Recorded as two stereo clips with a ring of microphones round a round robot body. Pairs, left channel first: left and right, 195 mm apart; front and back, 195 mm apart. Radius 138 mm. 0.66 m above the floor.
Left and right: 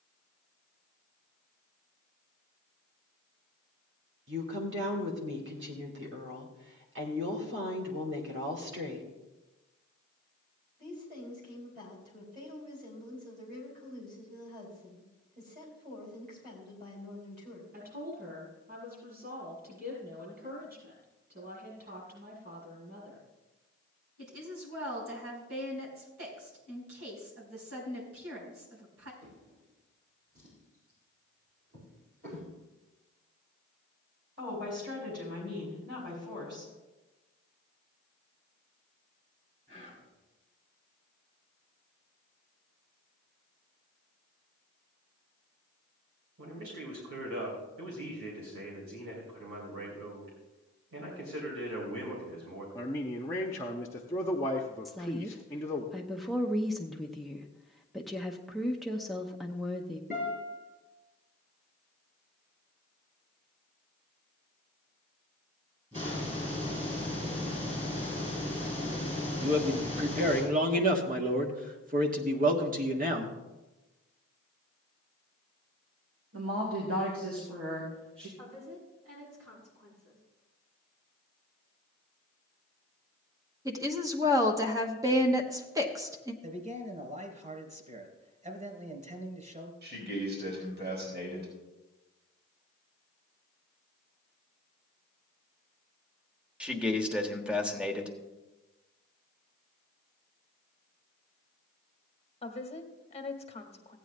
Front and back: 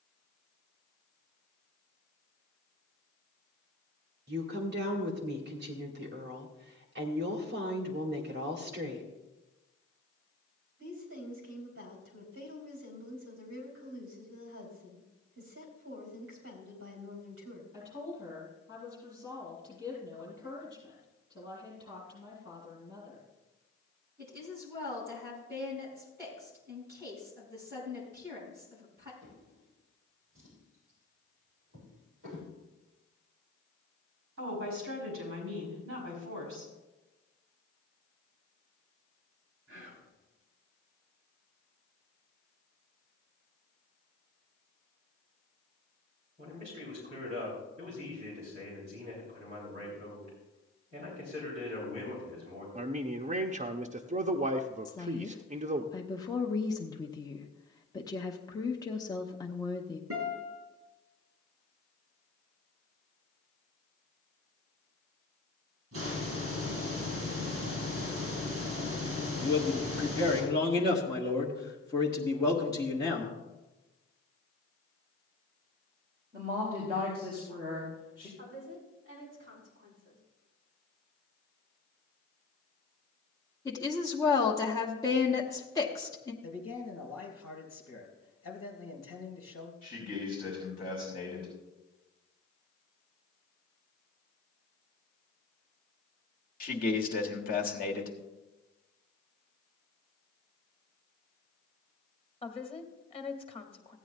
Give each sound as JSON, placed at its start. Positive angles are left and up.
{"t": 4.3, "sound": "a woman speaking", "azimuth_deg": -130, "distance_m": 1.8}
{"t": 10.8, "sound": "a woman speaking", "azimuth_deg": -145, "distance_m": 4.0}
{"t": 17.7, "sound": "a woman speaking", "azimuth_deg": -55, "distance_m": 6.5}
{"t": 24.2, "sound": "a woman speaking", "azimuth_deg": -100, "distance_m": 4.0}
{"t": 29.2, "sound": "a drawer", "azimuth_deg": -130, "distance_m": 6.0}
{"t": 34.4, "sound": "a woman speaking", "azimuth_deg": -145, "distance_m": 5.5}
{"t": 39.7, "sound": "whispering", "azimuth_deg": -155, "distance_m": 4.0}
{"t": 46.4, "sound": "a man speaking", "azimuth_deg": -115, "distance_m": 3.0}
{"t": 52.8, "sound": "a man speaking", "azimuth_deg": 160, "distance_m": 0.6}
{"t": 54.9, "sound": "a woman speaking", "azimuth_deg": 0, "distance_m": 0.8}
{"t": 60.1, "sound": "a guitar", "azimuth_deg": -155, "distance_m": 4.5}
{"t": 65.9, "sound": "a hiss", "azimuth_deg": -160, "distance_m": 4.5}
{"t": 69.4, "sound": "a man speaking", "azimuth_deg": -70, "distance_m": 1.5}
{"t": 76.3, "sound": "a woman speaking", "azimuth_deg": -100, "distance_m": 2.5}
{"t": 78.4, "sound": "a woman speaking", "azimuth_deg": -120, "distance_m": 6.0}
{"t": 83.7, "sound": "a woman speaking", "azimuth_deg": -45, "distance_m": 1.0}
{"t": 86.4, "sound": "a man speaking", "azimuth_deg": -40, "distance_m": 3.0}
{"t": 89.8, "sound": "a man speaking", "azimuth_deg": -60, "distance_m": 4.0}
{"t": 96.6, "sound": "a man speaking", "azimuth_deg": -5, "distance_m": 1.5}
{"t": 102.4, "sound": "a woman speaking", "azimuth_deg": 45, "distance_m": 1.4}